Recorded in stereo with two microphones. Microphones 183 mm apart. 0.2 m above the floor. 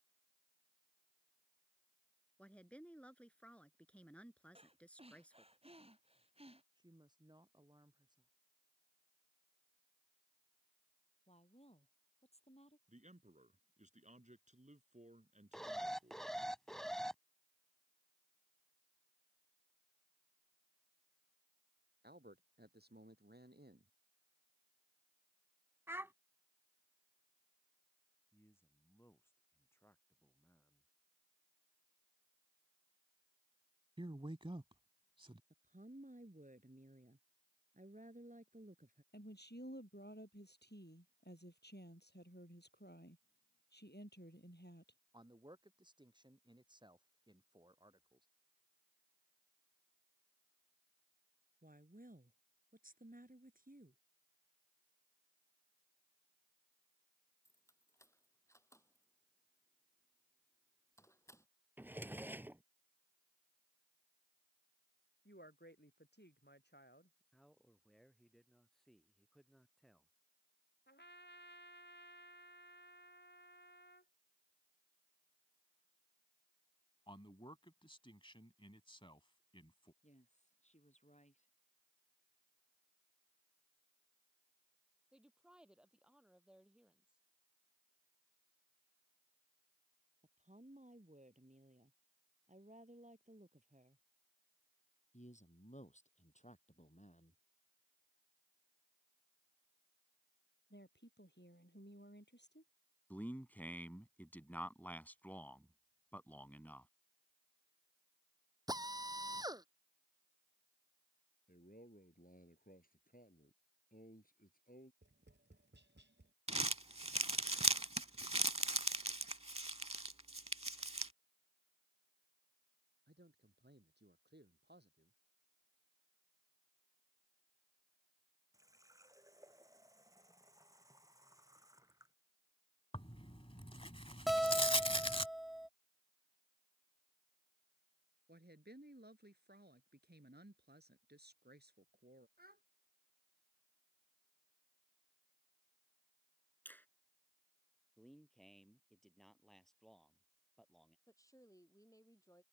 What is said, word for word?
What had been a lovely frolic became an unpleasant, disgraceful. She must not alarm herself. Why, Will, what's the matter? The Emperor is the object to live for and to die for. Albert, at this moment, ran in. He is a most intractable man. Here, wake up, said... Upon my word, Amelia, I rather like the look of her. And when Sheila brought up his tea, as if chance had heard his cry, she entered in hat. On the work of distinction in itself in four articles. Why, Will, what's the matter with you? You are greatly fatigued, my child. How or where he did not see, he could not tell. On the work of distinction in itself in four. Yes, she was right. They deprive it of the honor of their adherents. Upon my word, Amelia, I rather like the look of her. He is a most intractable man. There are people here in whom you are interested? Gleam came. It did not last long, but long enough. A railroad line across the continent owns its own... I don't complain that you are clear and positive. What had been a lovely frolic became an unpleasant, disgraceful quarrel. Gleam came. It did not last long, but long. But surely we may rejoice.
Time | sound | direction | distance
2.4 | a woman speaking | 5° left (ahead or behind) | ?
4.5 | breathing | 30° right (ahead or behind) | ?
6.8 | a woman speaking | 25° right (ahead or behind) | ?
11.3 | a woman speaking | 35° left (ahead or behind) | ?
12.9 | a man speaking | 40° right (ahead or behind) | ?
15.5 | an alarm | centre (ahead or behind) | ?
22.0 | a man speaking | 60° right (ahead or behind) | ?
25.9 | a child speaking | 15° right (ahead or behind) | ?
28.3 | a man speaking | 15° left (ahead or behind) | ?
34.0 | a man speaking | 30° right (ahead or behind) | ?
35.5 | a woman speaking | 45° right (ahead or behind) | ?
39.1 | a woman speaking | 65° left (ahead or behind) | ?
45.1 | a man speaking | 25° right (ahead or behind) | ?
51.6 | a woman speaking | 50° right (ahead or behind) | ?
57.5 | keys jangling | 15° left (ahead or behind) | ?
61.8 | a drawer | 10° right (ahead or behind) | ?
65.2 | a woman speaking | 70° left (ahead or behind) | ?
67.3 | a man speaking | centre (ahead or behind) | ?
70.9 | a trumpet | 70° left (ahead or behind) | ?
77.1 | a man speaking | 30° left (ahead or behind) | ?
80.0 | a woman speaking | 40° left (ahead or behind) | ?
85.1 | a woman speaking | 5° right (ahead or behind) | ?
90.2 | a woman speaking | 40° right (ahead or behind) | ?
95.1 | a man speaking | 40° left (ahead or behind) | ?
100.7 | a woman speaking | 75° left (ahead or behind) | ?
103.1 | a man speaking | 10° left (ahead or behind) | ?
108.7 | a drill | 20° right (ahead or behind) | ?
111.5 | a man speaking | 50° left (ahead or behind) | ?
115.0 | tapping | 75° right (ahead or behind) | ?
116.5 | crumpling | 35° right (ahead or behind) | ?
123.1 | a man speaking | 70° right (ahead or behind) | ?
128.5 | a running tap | 20° right (ahead or behind) | ?
132.9 | tearing paper | 30° left (ahead or behind) | ?
134.3 | a guitar | centre (ahead or behind) | ?
138.3 | a woman speaking | 65° right (ahead or behind) | ?
142.4 | a child speaking | 55° right (ahead or behind) | ?
146.7 | a finger snap | 10° left (ahead or behind) | ?
148.0 | a man speaking | centre (ahead or behind) | ?
151.1 | a woman speaking | 20° left (ahead or behind) | ?